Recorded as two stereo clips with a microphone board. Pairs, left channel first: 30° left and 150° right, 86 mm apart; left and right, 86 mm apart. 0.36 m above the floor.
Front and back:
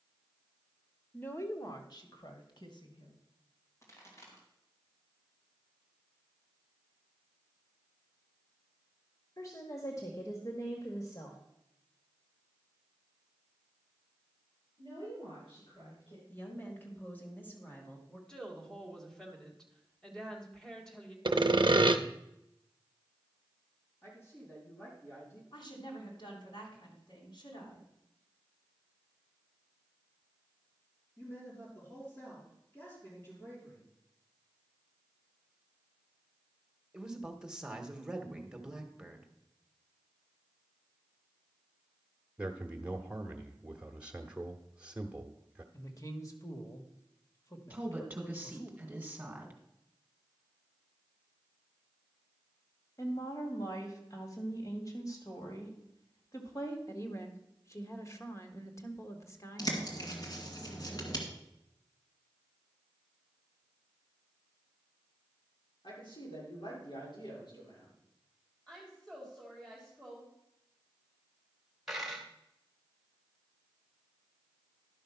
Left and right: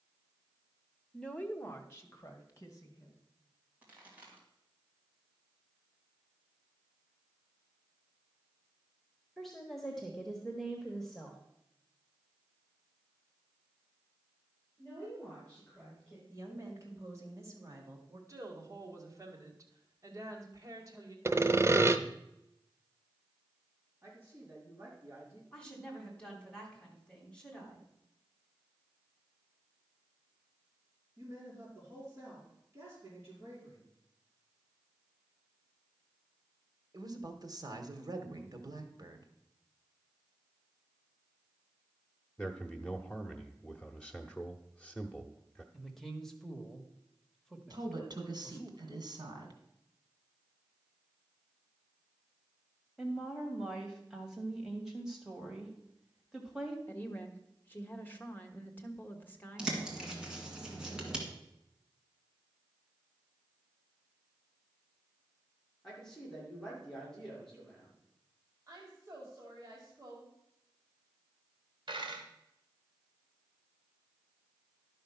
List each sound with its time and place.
1.1 s a woman speaking: 20° left, 0.9 m; by 3.2 s 40° left, 3 m
3.8 s a pop: 20° right, 2.5 m
9.4 s a woman speaking: 5° left, 1.3 m
14.8 s a woman speaking: 15° left, 5 m
16.3 s a woman speaking: 35° right, 2.5 m
18.3 s a woman speaking: 50° right, 1.9 m
21.2 s sawing: 145° right, 0.6 m
24.0 s a man speaking: 30° right, 4.5 m
25.5 s a woman speaking: 15° left, 3 m
31.2 s a man speaking: 30° right, 5 m
36.9 s a man speaking: 70° right, 1.4 m
42.4 s a man speaking: 150° left, 0.9 m
45.7 s a man speaking: 5° left, 1.5 m
47.7 s a woman speaking: 85° right, 2.0 m
53.0 s a woman speaking: 5° right, 2.5 m
56.9 s a woman speaking: 40° left, 1.3 m
59.6 s a bird: 10° right, 2 m
65.8 s a man speaking: 10° left, 6 m
68.7 s a woman speaking: 45° right, 2 m
71.9 s a dropped coin: 65° right, 2 m